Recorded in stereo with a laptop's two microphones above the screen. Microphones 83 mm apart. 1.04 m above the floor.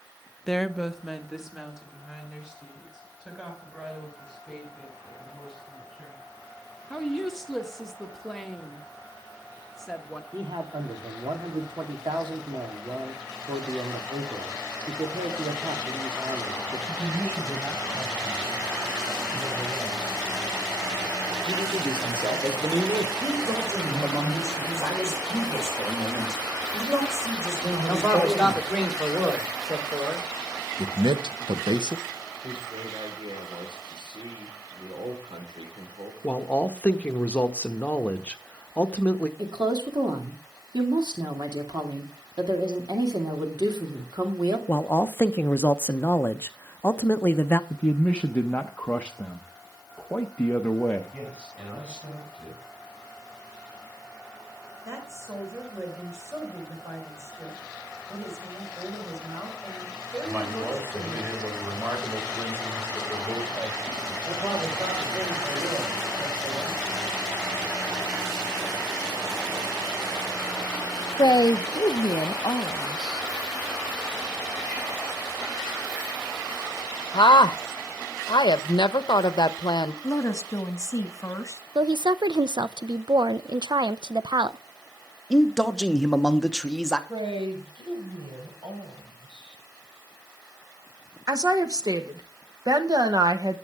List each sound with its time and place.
0.5 s a woman speaking: 5° left (ahead or behind), 0.5 m; by 6.8 s 5° right (ahead or behind), 9.5 m
6.9 s a woman speaking: 5° left (ahead or behind), 1.2 m
10.3 s a man speaking: 70° right (ahead or behind), 3 m
16.9 s a man speaking: 10° left (ahead or behind), 4 m
21.5 s a man speaking: 75° right (ahead or behind), 3 m
23.2 s a man speaking: 35° right (ahead or behind), 5 m
27.9 s a man speaking: 5° right (ahead or behind), 4 m
30.8 s a man speaking: 60° right (ahead or behind), 1.0 m
32.4 s a man speaking: 75° right (ahead or behind), 3.5 m
36.2 s a man speaking: 15° left (ahead or behind), 1.5 m
39.4 s a woman speaking: 55° right (ahead or behind), 2 m
44.7 s a man speaking: 25° left (ahead or behind), 0.6 m
47.7 s a man speaking: 20° left (ahead or behind), 0.6 m
51.1 s a man speaking: 15° right (ahead or behind), 8 m
54.9 s a woman speaking: 35° right (ahead or behind), 4.5 m
60.2 s a man speaking: 25° right (ahead or behind), 3.5 m
64.2 s a man speaking: 30° right (ahead or behind), 4.5 m
71.2 s a man speaking: 50° left (ahead or behind), 0.5 m
77.1 s a woman speaking: 60° left (ahead or behind), 0.8 m
80.0 s a woman speaking: 35° left (ahead or behind), 1.6 m
81.8 s a woman speaking: 60° right (ahead or behind), 0.6 m
85.3 s a man speaking: 5° left (ahead or behind), 0.9 m
87.1 s a man speaking: 70° right (ahead or behind), 5 m
91.3 s a woman speaking: 50° right (ahead or behind), 1.2 m